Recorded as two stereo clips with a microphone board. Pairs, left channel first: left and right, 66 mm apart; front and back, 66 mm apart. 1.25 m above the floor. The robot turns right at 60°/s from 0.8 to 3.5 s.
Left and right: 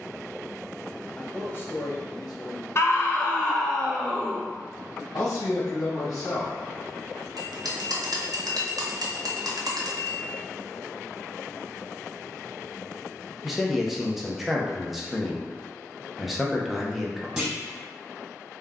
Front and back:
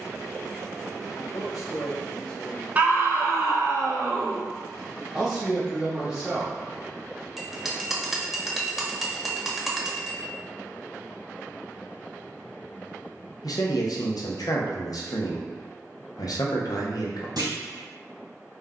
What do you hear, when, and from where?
1.2 s a man speaking: 5° left, 0.7 m; by 2.6 s 95° left, 0.7 m
2.8 s a scream: 120° left, 0.6 m; by 4.4 s 165° left, 0.6 m
5.1 s a man speaking: 100° left, 1.2 m
7.4 s a bell: 95° right, 0.6 m
13.4 s a man speaking: 5° right, 0.6 m
17.4 s a clunk: 165° right, 0.9 m